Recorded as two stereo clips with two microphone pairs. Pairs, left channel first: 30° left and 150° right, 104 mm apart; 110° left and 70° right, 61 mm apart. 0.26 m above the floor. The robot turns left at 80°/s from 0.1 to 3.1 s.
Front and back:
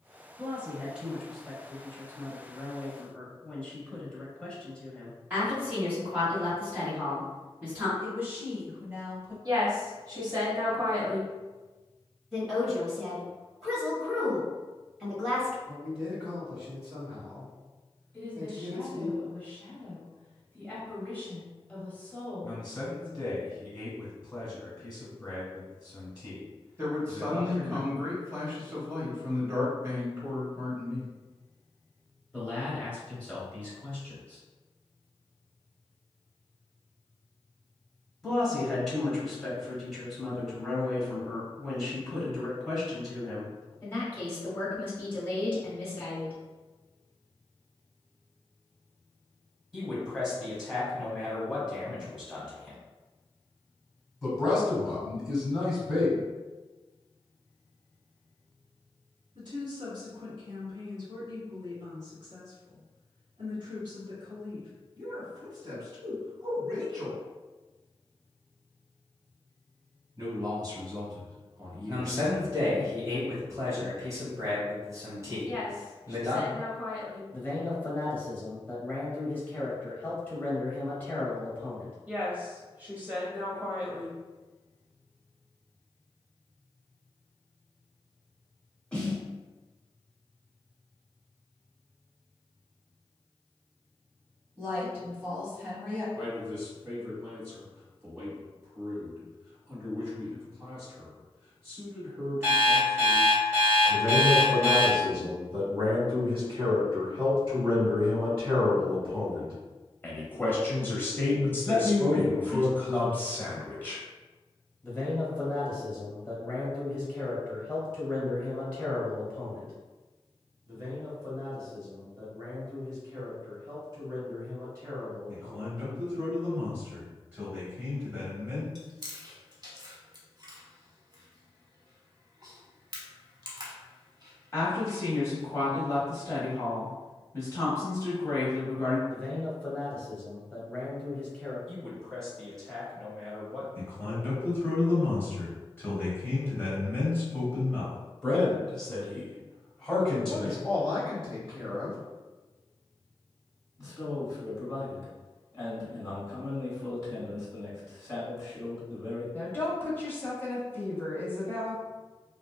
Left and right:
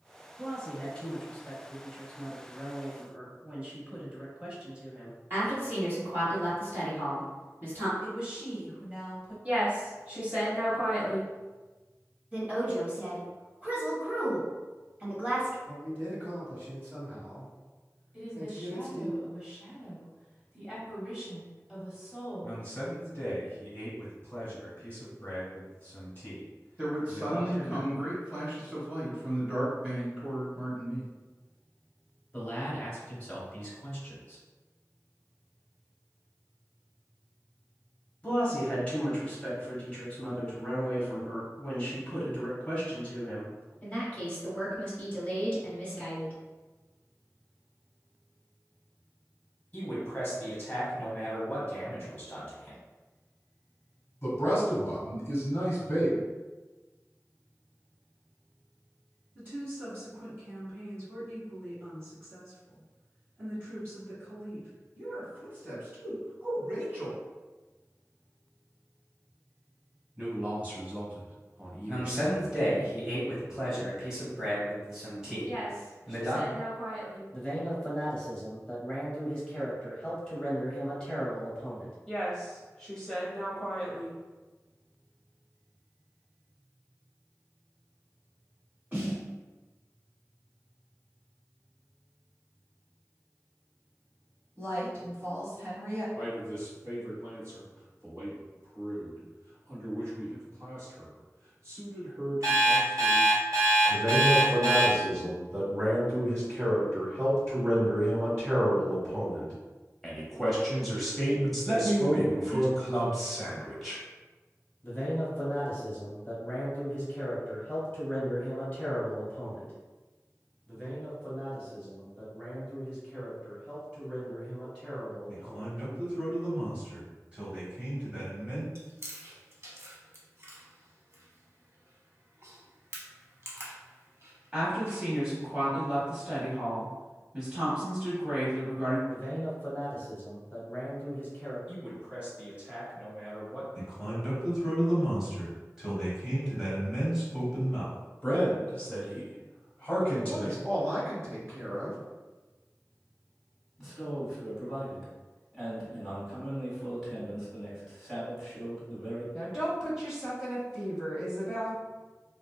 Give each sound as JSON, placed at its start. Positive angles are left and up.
{"t": 0.4, "sound": "a woman speaking", "azimuth_deg": -175, "distance_m": 0.9}
{"t": 5.3, "sound": "a woman speaking", "azimuth_deg": -85, "distance_m": 1.9}
{"t": 8.0, "sound": "a woman speaking", "azimuth_deg": -120, "distance_m": 1.0}
{"t": 9.4, "sound": "a woman speaking", "azimuth_deg": -125, "distance_m": 1.3}
{"t": 12.3, "sound": "a woman speaking", "azimuth_deg": -60, "distance_m": 1.3}
{"t": 15.7, "sound": "a man speaking", "azimuth_deg": -75, "distance_m": 1.8}
{"t": 18.1, "sound": "a woman speaking", "azimuth_deg": -10, "distance_m": 1.5}
{"t": 22.4, "sound": "a man speaking", "azimuth_deg": 65, "distance_m": 1.2}
{"t": 26.8, "sound": "a man speaking", "azimuth_deg": -120, "distance_m": 1.6}
{"t": 32.3, "sound": "a man speaking", "azimuth_deg": 80, "distance_m": 0.9}
{"t": 38.2, "sound": "a woman speaking", "azimuth_deg": 115, "distance_m": 1.4}
{"t": 43.8, "sound": "a woman speaking", "azimuth_deg": 65, "distance_m": 1.1}
{"t": 49.7, "sound": "a man speaking", "azimuth_deg": 105, "distance_m": 1.3}
{"t": 54.2, "sound": "a man speaking", "azimuth_deg": 110, "distance_m": 1.1}
{"t": 59.4, "sound": "a woman speaking", "azimuth_deg": -110, "distance_m": 1.8}
{"t": 65.0, "sound": "a man speaking", "azimuth_deg": -115, "distance_m": 1.7}
{"t": 70.2, "sound": "a man speaking", "azimuth_deg": -125, "distance_m": 1.4}
{"t": 71.9, "sound": "a man speaking", "azimuth_deg": -140, "distance_m": 1.4}
{"t": 75.5, "sound": "a woman speaking", "azimuth_deg": 15, "distance_m": 1.7}
{"t": 77.3, "sound": "a man speaking", "azimuth_deg": 60, "distance_m": 0.9}
{"t": 82.1, "sound": "a woman speaking", "azimuth_deg": 170, "distance_m": 1.0}
{"t": 88.9, "sound": "a snare drum", "azimuth_deg": -45, "distance_m": 1.4}
{"t": 94.6, "sound": "a woman speaking", "azimuth_deg": -80, "distance_m": 1.6}
{"t": 96.2, "sound": "a man speaking", "azimuth_deg": -85, "distance_m": 1.6}
{"t": 102.4, "sound": "an alarm clock", "azimuth_deg": -85, "distance_m": 1.7}
{"t": 103.9, "sound": "a man speaking", "azimuth_deg": -115, "distance_m": 2.0}
{"t": 110.0, "sound": "a man speaking", "azimuth_deg": 30, "distance_m": 0.9}
{"t": 111.7, "sound": "a man speaking", "azimuth_deg": 15, "distance_m": 1.1}
{"t": 114.8, "sound": "a man speaking", "azimuth_deg": 75, "distance_m": 1.2}
{"t": 120.7, "sound": "a man speaking", "azimuth_deg": -130, "distance_m": 1.3}
{"t": 125.3, "sound": "a man speaking", "azimuth_deg": -100, "distance_m": 1.1}
{"t": 128.8, "sound": "chewing", "azimuth_deg": -105, "distance_m": 0.7}
{"t": 134.5, "sound": "a woman speaking", "azimuth_deg": -5, "distance_m": 1.1}
{"t": 139.1, "sound": "a man speaking", "azimuth_deg": 95, "distance_m": 1.2}
{"t": 141.7, "sound": "a man speaking", "azimuth_deg": -45, "distance_m": 1.3}
{"t": 143.8, "sound": "a man speaking", "azimuth_deg": 5, "distance_m": 1.2}
{"t": 148.2, "sound": "a man speaking", "azimuth_deg": 100, "distance_m": 1.1}
{"t": 150.2, "sound": "a man speaking", "azimuth_deg": -100, "distance_m": 1.9}
{"t": 153.8, "sound": "a man speaking", "azimuth_deg": 15, "distance_m": 1.7}
{"t": 159.3, "sound": "a woman speaking", "azimuth_deg": 0, "distance_m": 1.0}